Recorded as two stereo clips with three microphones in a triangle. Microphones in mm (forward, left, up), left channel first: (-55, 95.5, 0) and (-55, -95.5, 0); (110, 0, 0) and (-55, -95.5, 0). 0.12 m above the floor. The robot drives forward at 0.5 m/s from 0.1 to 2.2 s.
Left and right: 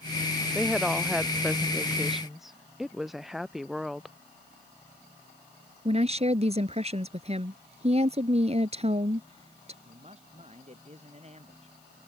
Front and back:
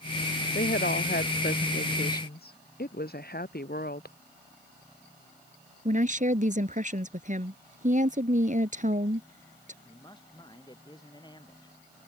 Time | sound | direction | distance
0.6 | a woman speaking | straight ahead | ?
5.8 | a woman speaking | 130° right | ?
9.8 | a man speaking | 35° right | ?